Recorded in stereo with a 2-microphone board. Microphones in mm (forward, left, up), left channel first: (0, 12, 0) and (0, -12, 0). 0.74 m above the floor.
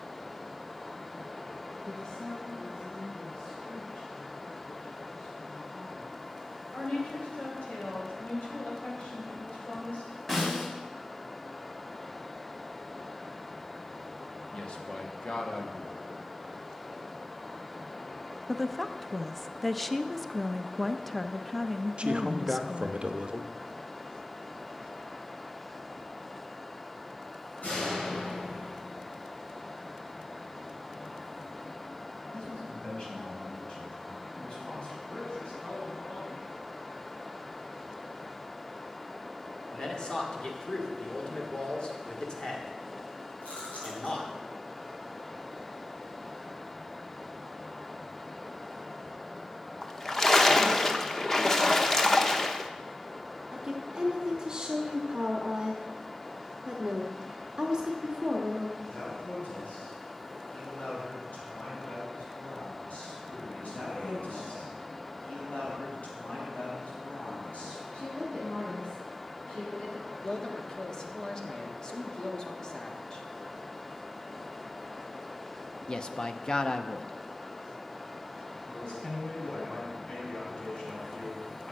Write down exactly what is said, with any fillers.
Our natures dovetail, mutual affection from the strongest. Yes, by God I will. But the fact was that she was growing quite tired of having She hung back school. from it a little. Then it sought to get through the ultimate walls with its head, and not. I'd give anything to show you how I... But no, I was good before, you know. Without protest, he allowed her to wind about his grounds. Without protest, he allowed her to wind about his grounds. She lived in Mars. She would blow them or kill a civilized man, soon deals with a savage. Yes, by God I would.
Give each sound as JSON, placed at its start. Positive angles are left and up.
{"t": 1.9, "sound": "a woman speaking", "side_deg": 25, "distance_m": 0.9}
{"t": 6.7, "sound": "a woman speaking", "side_deg": 60, "distance_m": 4.0}
{"t": 10.3, "sound": "a snare drum", "side_deg": 10, "distance_m": 4.0}
{"t": 14.5, "sound": "a man speaking", "side_deg": 40, "distance_m": 1.3}
{"t": 18.5, "sound": "a woman speaking", "side_deg": 5, "distance_m": 0.6}
{"t": 22.0, "sound": "a man speaking", "side_deg": -50, "distance_m": 0.8}
{"t": 27.6, "sound": "a door slam", "side_deg": 70, "distance_m": 6.5}
{"t": 32.3, "sound": "a man speaking", "side_deg": 40, "distance_m": 4.0}
{"t": 35.0, "sound": "a man speaking", "side_deg": 35, "distance_m": 6.0}
{"t": 39.7, "sound": "a man speaking", "side_deg": 40, "distance_m": 2.0}
{"t": 43.4, "sound": "chewing", "side_deg": 75, "distance_m": 5.0}
{"t": 49.8, "sound": "a splash", "side_deg": 20, "distance_m": 0.9}
{"t": 53.5, "sound": "a woman speaking", "side_deg": -30, "distance_m": 1.0}
{"t": 58.8, "sound": "a man speaking", "side_deg": 80, "distance_m": 6.0}
{"t": 63.6, "sound": "a man speaking", "side_deg": 70, "distance_m": 5.0}
{"t": 67.9, "sound": "a woman speaking", "side_deg": 35, "distance_m": 6.0}
{"t": 70.1, "sound": "a man speaking", "side_deg": 35, "distance_m": 1.5}
{"t": 75.9, "sound": "a man speaking", "side_deg": 35, "distance_m": 0.6}
{"t": 78.7, "sound": "a man speaking", "side_deg": 50, "distance_m": 6.0}